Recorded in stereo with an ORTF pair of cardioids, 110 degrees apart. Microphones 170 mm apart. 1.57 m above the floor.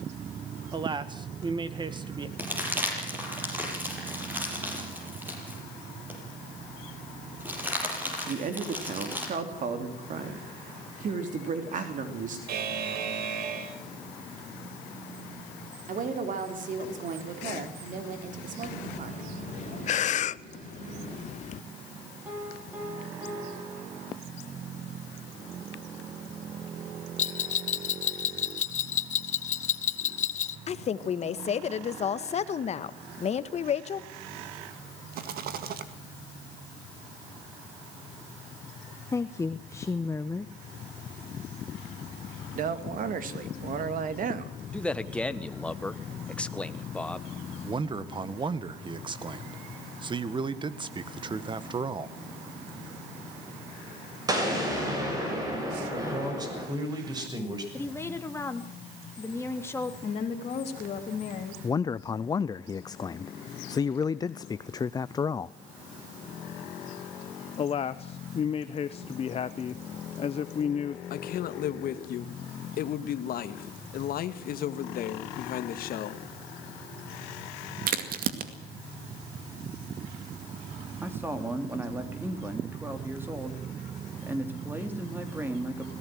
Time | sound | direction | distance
0.7 | a man speaking | 30° right | 2 m
2.4 | crumpling | 10° right | 7 m
8.3 | a man speaking | 50° right | 3 m
12.5 | a buzzer | 65° right | 3.5 m
15.9 | a woman speaking | 50° right | 3.5 m
18.6 | breathing | 45° left | 0.6 m
22.2 | a piano | 10° right | 9 m
27.2 | a bell | 45° left | 1.0 m
30.7 | a woman speaking | 40° left | 1.3 m
35.1 | a rattle | 65° right | 1.9 m
39.1 | a woman speaking | 15° left | 1.0 m
42.5 | a man speaking | 55° right | 2.5 m
44.7 | a man speaking | 5° left | 1.4 m
47.6 | a man speaking | 30° right | 1.6 m
54.3 | an explosion | 20° right | 8.5 m
55.9 | a man speaking | 25° right | 7 m
57.7 | a woman speaking | 15° left | 2.5 m
60.0 | a woman speaking | 40° left | 3 m
61.6 | a man speaking | 25° left | 0.5 m
67.6 | a man speaking | 35° left | 0.8 m
71.1 | a man speaking | 60° left | 1.7 m
77.9 | a crack | 60° right | 2.5 m
81.0 | a man speaking | 15° right | 3.5 m